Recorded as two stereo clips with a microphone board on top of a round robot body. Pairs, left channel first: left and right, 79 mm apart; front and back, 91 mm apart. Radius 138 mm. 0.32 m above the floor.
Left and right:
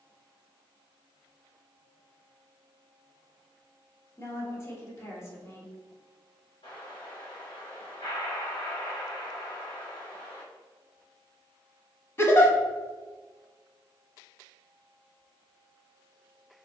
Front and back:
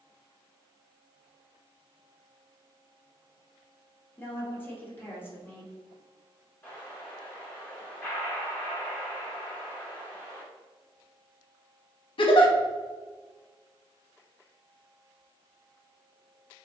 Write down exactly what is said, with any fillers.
No, I won't take you to Paris with me.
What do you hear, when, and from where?
4.2 s a woman speaking: 55° left, 1.7 m
6.6 s an explosion: 70° left, 2.0 m
12.2 s a giggle: 30° left, 0.7 m